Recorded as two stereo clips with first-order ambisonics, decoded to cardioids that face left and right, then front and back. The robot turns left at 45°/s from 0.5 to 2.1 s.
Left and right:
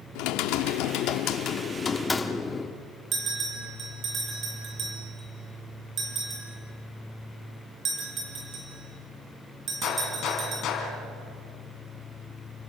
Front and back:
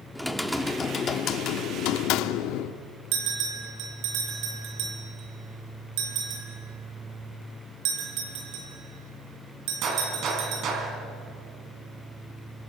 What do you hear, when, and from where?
0.1 s typing on a keyboard: 85° left, 1.0 m; by 2.8 s 15° left, 1.0 m
3.1 s a bell: 150° right, 4 m
9.8 s a gunshot: 130° left, 3.5 m